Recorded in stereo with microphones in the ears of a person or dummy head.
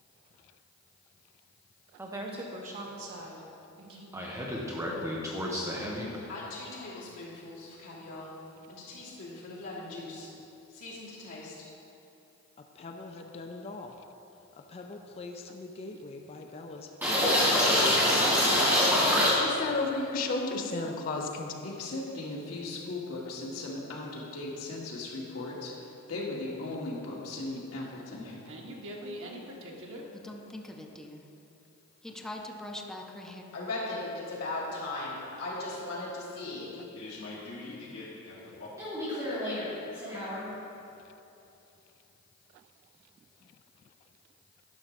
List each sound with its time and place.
2.0 s a woman speaking: 10° right (ahead or behind), 0.9 m; by 4.0 s 70° right (ahead or behind), 2 m
4.1 s a man speaking: 15° right (ahead or behind), 0.9 m
6.3 s a woman speaking: 80° left, 3 m
12.6 s a woman speaking: 25° left (ahead or behind), 0.5 m
17.0 s dripping: 5° right (ahead or behind), 1.8 m
19.4 s a woman speaking: 45° left (ahead or behind), 1.2 m
21.6 s a woman speaking: 80° left, 1.8 m
28.4 s a man speaking: 75° right (ahead or behind), 1.3 m
30.1 s a woman speaking: centre (ahead or behind), 0.6 m
33.5 s a woman speaking: 75° left (ahead or behind), 3 m
36.9 s a man speaking: 75° left (ahead or behind), 2.5 m
38.8 s a woman speaking: 15° right (ahead or behind), 2.5 m